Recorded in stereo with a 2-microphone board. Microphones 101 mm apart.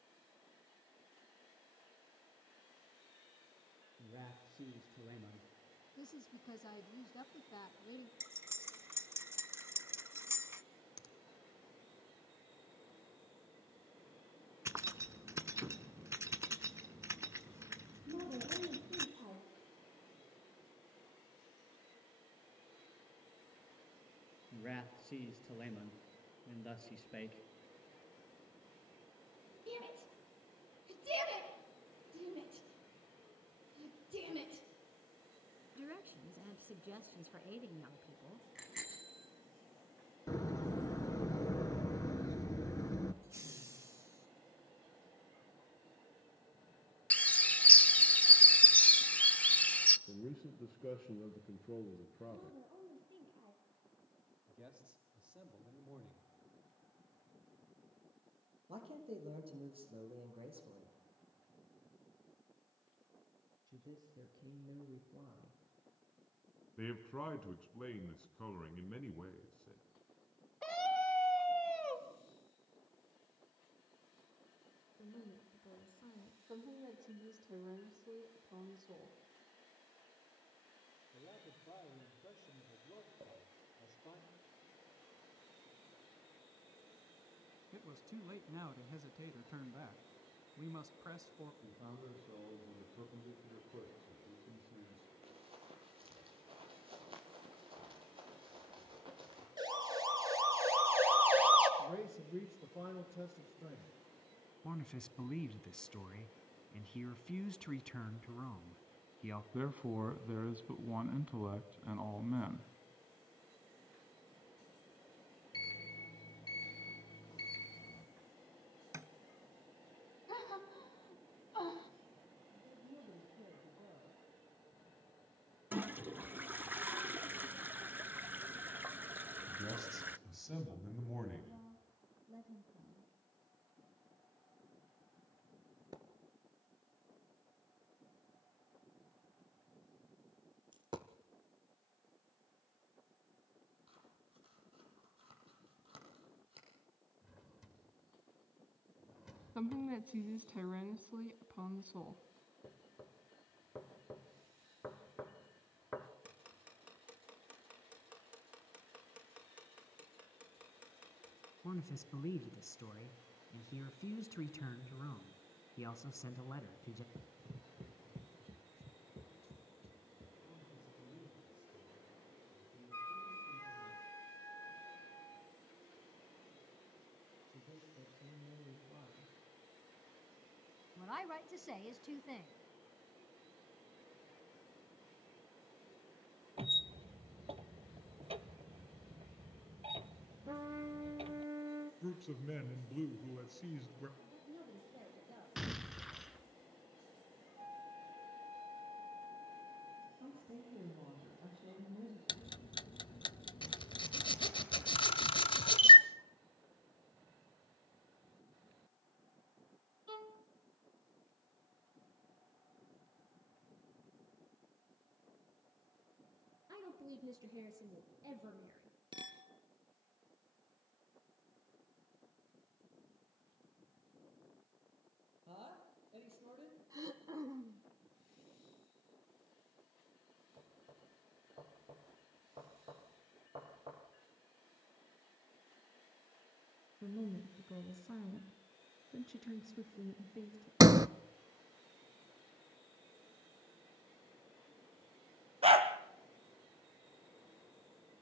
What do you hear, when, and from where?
4.0 s a man speaking: 40° right (ahead or behind), 4 m
6.0 s a woman speaking: 45° left (ahead or behind), 1.5 m
8.2 s cutlery clinking: 25° right (ahead or behind), 0.8 m
11.0 s a finger snap: 40° left (ahead or behind), 1.1 m
14.7 s keys jangling: 30° right (ahead or behind), 1.0 m
18.1 s a woman speaking: 65° right (ahead or behind), 6.5 m
24.5 s a man speaking: 5° left (ahead or behind), 3 m
29.7 s a shout: 65° right (ahead or behind), 4 m
35.8 s a woman speaking: 20° right (ahead or behind), 1.7 m
38.5 s a bicycle bell: 5° right (ahead or behind), 8.5 m
40.3 s a door slam: 35° left (ahead or behind), 1.6 m
43.2 s laughter: 30° right (ahead or behind), 4.5 m
47.1 s a bird: 15° left (ahead or behind), 0.6 m
50.1 s a man speaking: 10° left (ahead or behind), 2.5 m
52.3 s a woman speaking: 55° right (ahead or behind), 5 m
54.5 s a man speaking: 10° right (ahead or behind), 6 m
58.7 s a man speaking: 70° right (ahead or behind), 7 m
63.7 s a woman speaking: 40° right (ahead or behind), 4 m
66.8 s a man speaking: 10° left (ahead or behind), 1.6 m
70.6 s a scream: 10° left (ahead or behind), 3 m
75.0 s a woman speaking: 55° left (ahead or behind), 2.5 m
76.5 s a woman speaking: 40° right (ahead or behind), 6 m
81.1 s a man speaking: 35° left (ahead or behind), 5 m
83.2 s a clink: 80° right, 9.5 m
87.7 s a man speaking: 35° right (ahead or behind), 1.3 m
91.6 s a man speaking: 75° right (ahead or behind), 6.5 m
95.2 s running footsteps: 70° right (ahead or behind), 5 m; by 99.5 s 60° right (ahead or behind), 8 m
99.6 s a siren: 45° right (ahead or behind), 3.5 m; by 101.7 s 10° right (ahead or behind), 3 m
101.8 s a man speaking: 20° right (ahead or behind), 4.5 m
104.6 s a man speaking: 5° left (ahead or behind), 1.1 m
109.5 s a man speaking: 15° right (ahead or behind), 1.0 m
115.5 s a sliding door: 45° left (ahead or behind), 3 m
118.9 s tapping: 30° right (ahead or behind), 1.0 m
120.3 s a gasp: 50° left (ahead or behind), 4 m
122.5 s a woman speaking: 65° right (ahead or behind), 4 m
125.7 s a toilet flushing: 20° right (ahead or behind), 0.5 m
129.5 s a man speaking: centre (ahead or behind), 7 m
131.4 s a woman speaking: 45° right (ahead or behind), 4 m
135.9 s a splash: 40° right (ahead or behind), 1.6 m
140.7 s a dropped coin: 50° right (ahead or behind), 1.5 m
143.9 s scissors: 70° right (ahead or behind), 7 m
147.2 s a drawer: 5° right (ahead or behind), 5.5 m
149.6 s a woman speaking: 15° right (ahead or behind), 1.2 m
152.6 s knocking: 15° left (ahead or behind), 1.7 m
156.2 s ticking: 15° right (ahead or behind), 5.5 m
161.6 s a man speaking: 30° left (ahead or behind), 1.9 m
167.2 s running footsteps: 65° right (ahead or behind), 0.9 m; by 170.3 s 90° right, 4 m
170.4 s a man speaking: 10° right (ahead or behind), 8 m
172.9 s a flute: 20° left (ahead or behind), 2.5 m
177.5 s a woman speaking: 40° right (ahead or behind), 8 m
181.0 s a woman speaking: centre (ahead or behind), 1.1 m
186.6 s a squeak: 75° right (ahead or behind), 0.8 m
190.4 s a trumpet: 35° right (ahead or behind), 0.9 m
192.0 s a man speaking: centre (ahead or behind), 2.5 m
194.2 s a woman speaking: 45° right (ahead or behind), 7 m
195.6 s an explosion: 5° right (ahead or behind), 1.4 m
197.6 s a flute: 75° right (ahead or behind), 2.5 m
200.2 s a woman speaking: 60° right (ahead or behind), 7.5 m
202.3 s ticking: 55° left (ahead or behind), 0.6 m
203.6 s a zipper: 55° left (ahead or behind), 2.5 m
204.9 s a camera shutter: 65° left (ahead or behind), 0.6 m
210.1 s a violin: 50° right (ahead or behind), 1.4 m
216.7 s a woman speaking: 40° right (ahead or behind), 2.5 m
219.1 s a clink: 55° right (ahead or behind), 2 m
225.5 s a woman speaking: 75° right (ahead or behind), 5.5 m
226.9 s throat clearing: 35° right (ahead or behind), 1.8 m
230.6 s knocking: 70° right (ahead or behind), 5.5 m
237.0 s a woman speaking: centre (ahead or behind), 2 m
240.8 s a sliding door: 40° right (ahead or behind), 0.5 m
245.6 s a dog barking: 75° right (ahead or behind), 2 m